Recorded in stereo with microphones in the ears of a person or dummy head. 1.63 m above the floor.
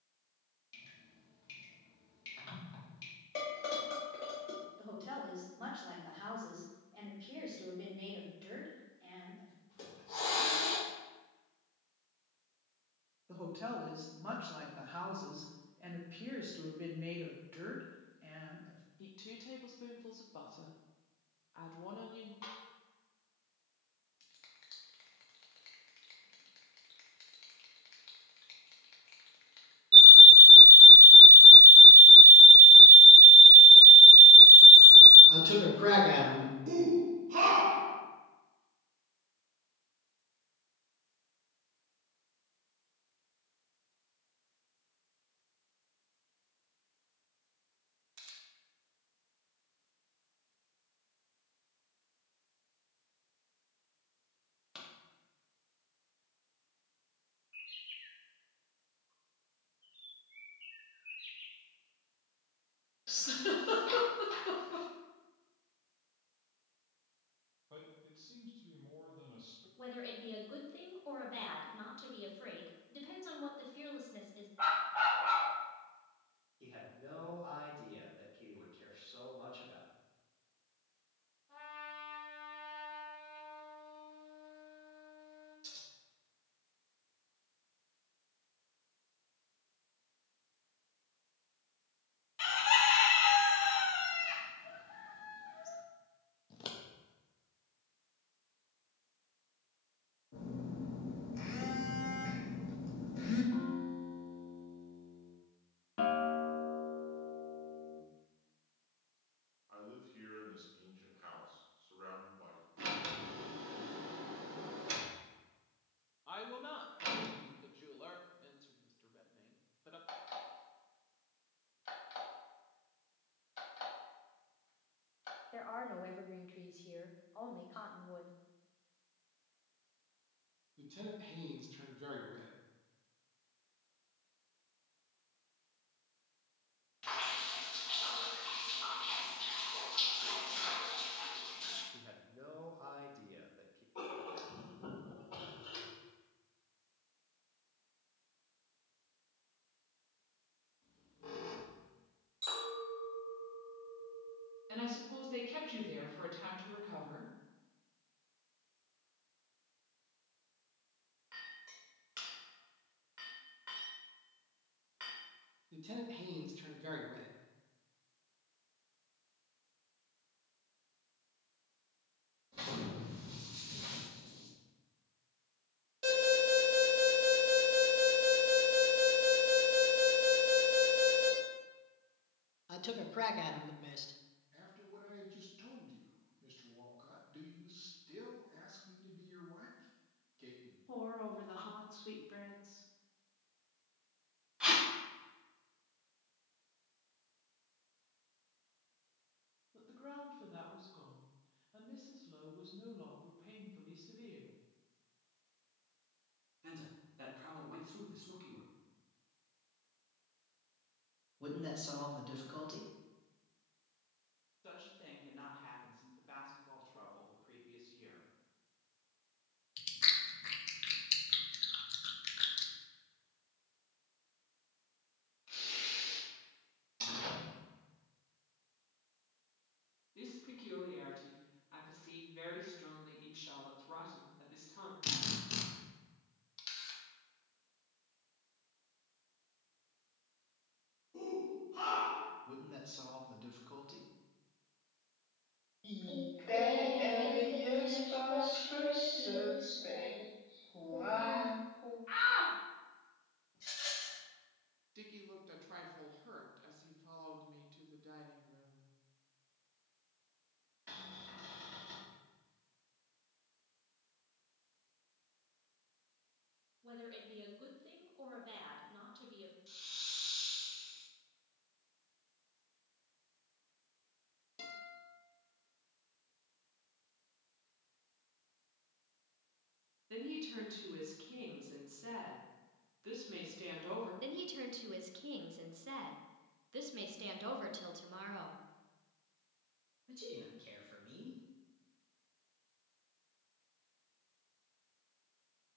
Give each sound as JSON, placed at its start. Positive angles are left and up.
{"t": 0.7, "sound": "dripping", "side_deg": 25, "distance_m": 1.7}
{"t": 3.4, "sound": "dishes clattering", "side_deg": 45, "distance_m": 1.0}
{"t": 4.8, "sound": "a woman speaking", "side_deg": -30, "distance_m": 2.0}
{"t": 9.7, "sound": "a hiss", "side_deg": 40, "distance_m": 1.1}
{"t": 13.3, "sound": "a woman speaking", "side_deg": -15, "distance_m": 0.9}
{"t": 19.0, "sound": "a woman speaking", "side_deg": 65, "distance_m": 0.6}
{"t": 22.4, "sound": "a snare drum", "side_deg": 50, "distance_m": 1.8}
{"t": 24.2, "sound": "a finger snap", "side_deg": 50, "distance_m": 0.6}
{"t": 29.9, "sound": "a fire alarm", "side_deg": -20, "distance_m": 0.6}
{"t": 35.3, "sound": "a man speaking", "side_deg": 40, "distance_m": 1.7}
{"t": 36.7, "sound": "a shout", "side_deg": -45, "distance_m": 0.5}
{"t": 48.2, "sound": "a camera shutter", "side_deg": -70, "distance_m": 0.5}
{"t": 54.8, "sound": "a pop", "side_deg": -5, "distance_m": 0.9}
{"t": 57.5, "sound": "a bird", "side_deg": -15, "distance_m": 0.6}
{"t": 63.1, "sound": "a giggle", "side_deg": 40, "distance_m": 1.4}
{"t": 67.7, "sound": "a man speaking", "side_deg": -25, "distance_m": 0.7}
{"t": 69.8, "sound": "a woman speaking", "side_deg": 15, "distance_m": 1.1}
{"t": 74.6, "sound": "a dog barking", "side_deg": -15, "distance_m": 1.7}
{"t": 76.6, "sound": "a man speaking", "side_deg": -30, "distance_m": 1.8}
{"t": 81.5, "sound": "a trumpet", "side_deg": 5, "distance_m": 1.3}
{"t": 85.6, "sound": "scissors", "side_deg": -40, "distance_m": 1.7}
{"t": 92.4, "sound": "a bird", "side_deg": 70, "distance_m": 0.5}
{"t": 96.5, "sound": "scissors", "side_deg": 25, "distance_m": 0.6}
{"t": 100.3, "sound": "a phone buzzing", "side_deg": 75, "distance_m": 1.0}
{"t": 103.5, "sound": "a guitar", "side_deg": 30, "distance_m": 1.6}
{"t": 106.0, "sound": "a guitar", "side_deg": 80, "distance_m": 0.6}
{"t": 109.7, "sound": "a man speaking", "side_deg": -55, "distance_m": 1.2}
{"t": 112.8, "sound": "a sliding door", "side_deg": -75, "distance_m": 0.6}
{"t": 116.3, "sound": "a woman speaking", "side_deg": 10, "distance_m": 0.7}
{"t": 120.1, "sound": "an alarm clock", "side_deg": 40, "distance_m": 1.9}
{"t": 125.5, "sound": "a woman speaking", "side_deg": 15, "distance_m": 0.6}
{"t": 130.8, "sound": "a man speaking", "side_deg": -35, "distance_m": 0.9}
{"t": 137.0, "sound": "dripping", "side_deg": 10, "distance_m": 0.9}
{"t": 141.9, "sound": "a man speaking", "side_deg": -20, "distance_m": 0.6}
{"t": 143.9, "sound": "writing", "side_deg": 30, "distance_m": 1.9}
{"t": 150.8, "sound": "a squeak", "side_deg": 40, "distance_m": 1.1}
{"t": 152.4, "sound": "a clink", "side_deg": -50, "distance_m": 1.5}
{"t": 154.7, "sound": "a woman speaking", "side_deg": -60, "distance_m": 1.4}
{"t": 161.3, "sound": "a clink", "side_deg": -15, "distance_m": 0.6}
{"t": 165.7, "sound": "a man speaking", "side_deg": -35, "distance_m": 0.8}
{"t": 172.5, "sound": "an explosion", "side_deg": -35, "distance_m": 1.9}
{"t": 176.0, "sound": "an alarm", "side_deg": -35, "distance_m": 2.0}
{"t": 182.7, "sound": "a man speaking", "side_deg": 45, "distance_m": 0.6}
{"t": 184.5, "sound": "a man speaking", "side_deg": -45, "distance_m": 1.9}
{"t": 190.9, "sound": "a woman speaking", "side_deg": 85, "distance_m": 1.1}
{"t": 194.6, "sound": "tape being pulled", "side_deg": -5, "distance_m": 1.2}
{"t": 199.7, "sound": "a woman speaking", "side_deg": -10, "distance_m": 1.0}
{"t": 206.6, "sound": "a man speaking", "side_deg": -60, "distance_m": 1.1}
{"t": 211.4, "sound": "a man speaking", "side_deg": -5, "distance_m": 1.6}
{"t": 214.6, "sound": "a woman speaking", "side_deg": 30, "distance_m": 1.2}
{"t": 219.8, "sound": "chewing", "side_deg": 40, "distance_m": 0.6}
{"t": 225.5, "sound": "tearing paper", "side_deg": 40, "distance_m": 1.4}
{"t": 227.0, "sound": "a door slam", "side_deg": -50, "distance_m": 1.3}
{"t": 230.2, "sound": "a woman speaking", "side_deg": 45, "distance_m": 1.3}
{"t": 235.0, "sound": "a drill", "side_deg": 45, "distance_m": 0.6}
{"t": 236.6, "sound": "a camera shutter", "side_deg": 25, "distance_m": 0.5}
{"t": 241.1, "sound": "a shout", "side_deg": 20, "distance_m": 1.6}
{"t": 242.5, "sound": "a man speaking", "side_deg": -10, "distance_m": 0.8}
{"t": 245.8, "sound": "singing", "side_deg": 15, "distance_m": 0.6}
{"t": 252.1, "sound": "a shout", "side_deg": 50, "distance_m": 0.8}
{"t": 253.6, "sound": "a rattle", "side_deg": 45, "distance_m": 1.0}
{"t": 254.9, "sound": "a woman speaking", "side_deg": -55, "distance_m": 0.8}
{"t": 260.9, "sound": "a cupboard door", "side_deg": -15, "distance_m": 1.8}
{"t": 266.8, "sound": "a woman speaking", "side_deg": -30, "distance_m": 1.1}
{"t": 269.7, "sound": "a hiss", "side_deg": 0, "distance_m": 1.0}
{"t": 274.6, "sound": "a guitar", "side_deg": 30, "distance_m": 1.3}
{"t": 280.1, "sound": "a woman speaking", "side_deg": -80, "distance_m": 1.0}
{"t": 284.2, "sound": "a woman speaking", "side_deg": -70, "distance_m": 0.6}
{"t": 290.1, "sound": "a man speaking", "side_deg": -45, "distance_m": 0.8}